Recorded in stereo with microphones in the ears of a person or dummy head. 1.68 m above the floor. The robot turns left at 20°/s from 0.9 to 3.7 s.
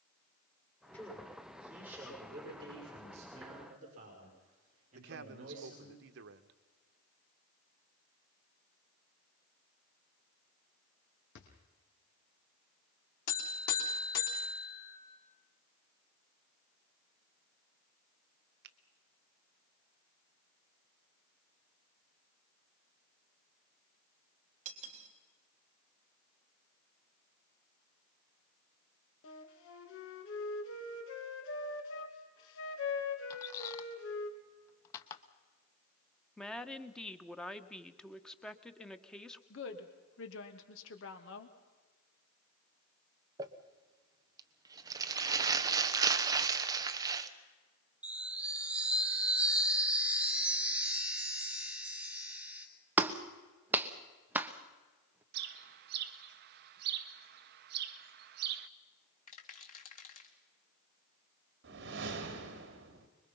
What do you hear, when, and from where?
0.9 s a man speaking: 5° left, 6 m; by 6.0 s 50° right, 6 m
5.0 s a man speaking: 70° right (ahead or behind), 1.3 m
11.3 s a thud: 65° left (ahead or behind), 4.5 m
13.3 s a buzzer: 55° left (ahead or behind), 4 m
18.6 s a finger snap: 65° right (ahead or behind), 1.0 m
24.6 s cutlery clinking: 45° right (ahead or behind), 3.5 m
29.2 s a flute: 80° left, 2.5 m
33.3 s a squeak: 20° left (ahead or behind), 1.0 m
36.4 s a woman speaking: centre (ahead or behind), 1.1 m
39.5 s a woman speaking: 80° left, 2.5 m
43.4 s crumpling: 20° right (ahead or behind), 1.2 m
48.0 s a chime: 10° right (ahead or behind), 2.0 m
53.0 s a clap: 10° right (ahead or behind), 1.2 m
55.3 s a bird: 60° right (ahead or behind), 0.9 m
59.3 s a rattle: 45° left (ahead or behind), 2 m
61.6 s a whoosh: 65° right (ahead or behind), 2.5 m